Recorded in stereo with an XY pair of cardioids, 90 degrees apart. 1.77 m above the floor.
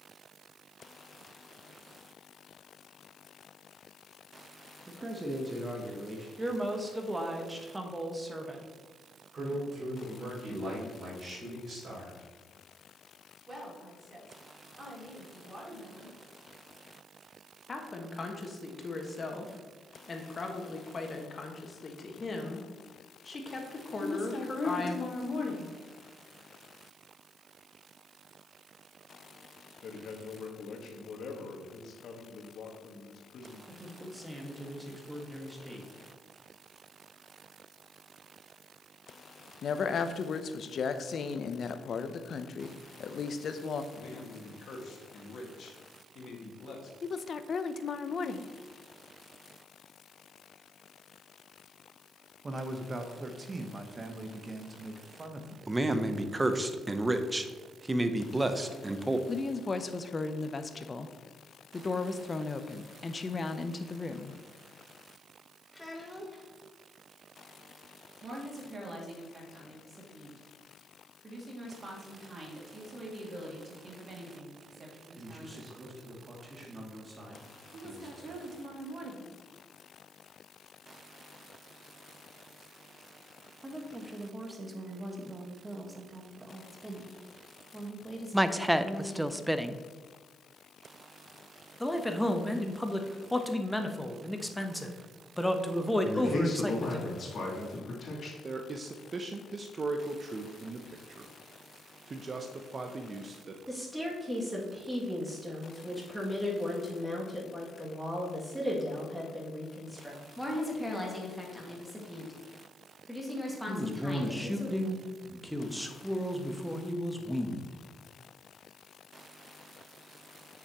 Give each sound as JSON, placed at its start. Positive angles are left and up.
{"t": 4.9, "sound": "a man speaking", "azimuth_deg": -30, "distance_m": 1.0}
{"t": 6.4, "sound": "a woman speaking", "azimuth_deg": -25, "distance_m": 1.3}
{"t": 9.3, "sound": "a man speaking", "azimuth_deg": -45, "distance_m": 3.0}
{"t": 13.5, "sound": "a woman speaking", "azimuth_deg": -30, "distance_m": 3.0}
{"t": 17.7, "sound": "a woman speaking", "azimuth_deg": 35, "distance_m": 1.4}
{"t": 24.0, "sound": "a woman speaking", "azimuth_deg": 50, "distance_m": 1.8}
{"t": 29.8, "sound": "a man speaking", "azimuth_deg": 65, "distance_m": 1.5}
{"t": 33.7, "sound": "a man speaking", "azimuth_deg": -15, "distance_m": 1.5}
{"t": 39.6, "sound": "a woman speaking", "azimuth_deg": 55, "distance_m": 0.7}
{"t": 43.9, "sound": "a man speaking", "azimuth_deg": 65, "distance_m": 1.7}
{"t": 47.0, "sound": "a woman speaking", "azimuth_deg": 45, "distance_m": 0.6}
{"t": 52.4, "sound": "a man speaking", "azimuth_deg": -35, "distance_m": 1.0}
{"t": 55.7, "sound": "a man speaking", "azimuth_deg": -25, "distance_m": 0.7}
{"t": 59.3, "sound": "a woman speaking", "azimuth_deg": 30, "distance_m": 0.6}
{"t": 65.7, "sound": "a child speaking", "azimuth_deg": 15, "distance_m": 1.6}
{"t": 68.2, "sound": "a woman speaking", "azimuth_deg": -45, "distance_m": 2.0}
{"t": 75.2, "sound": "a man speaking", "azimuth_deg": -30, "distance_m": 2.5}
{"t": 77.7, "sound": "a woman speaking", "azimuth_deg": -60, "distance_m": 1.3}
{"t": 83.6, "sound": "a woman speaking", "azimuth_deg": -20, "distance_m": 1.4}
{"t": 88.3, "sound": "a woman speaking", "azimuth_deg": -10, "distance_m": 0.5}
{"t": 91.8, "sound": "a man speaking", "azimuth_deg": 5, "distance_m": 0.9}
{"t": 96.0, "sound": "a man speaking", "azimuth_deg": 50, "distance_m": 3.0}
{"t": 98.4, "sound": "a man speaking", "azimuth_deg": -40, "distance_m": 0.6}
{"t": 103.7, "sound": "a woman speaking", "azimuth_deg": -10, "distance_m": 2.0}
{"t": 110.4, "sound": "a woman speaking", "azimuth_deg": 0, "distance_m": 1.8}
{"t": 113.7, "sound": "a man speaking", "azimuth_deg": -5, "distance_m": 1.0}